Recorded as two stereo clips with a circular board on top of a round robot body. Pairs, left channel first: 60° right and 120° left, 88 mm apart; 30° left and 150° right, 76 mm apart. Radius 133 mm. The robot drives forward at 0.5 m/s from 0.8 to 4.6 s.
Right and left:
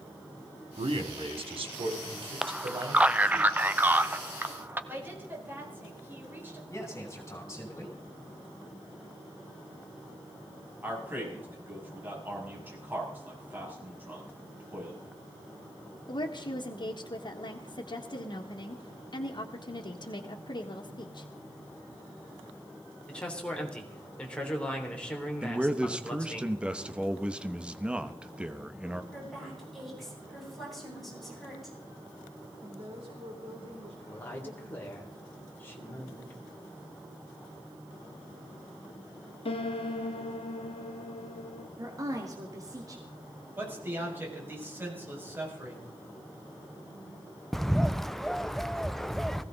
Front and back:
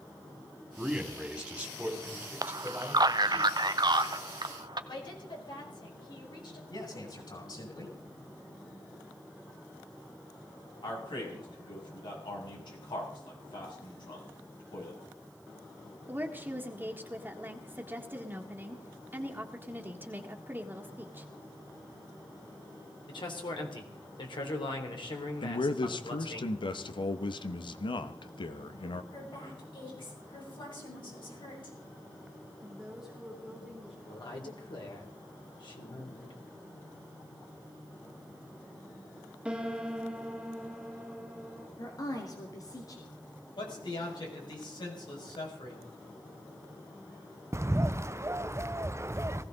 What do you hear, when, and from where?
0.8 s a man speaking: 125° left, 2.5 m; by 3.4 s 140° left, 3.5 m
2.4 s a man speaking: 155° right, 0.6 m; by 4.8 s 175° right, 1.6 m
4.9 s a woman speaking: 55° left, 5 m
6.7 s a man speaking: straight ahead, 7 m
10.8 s a man speaking: 50° left, 6.5 m
16.1 s a woman speaking: 90° right, 1.7 m
23.1 s a man speaking: 20° left, 3.5 m
25.4 s a man speaking: 40° left, 1.0 m
29.1 s a woman speaking: 30° left, 9.5 m
32.6 s a woman speaking: 125° left, 4.5 m
34.0 s a woman speaking: 10° left, 3.5 m
39.5 s a piano: 75° right, 1.3 m
41.8 s a woman speaking: 70° left, 2 m
43.6 s a man speaking: 55° left, 6 m
47.5 s a bird: 145° right, 0.7 m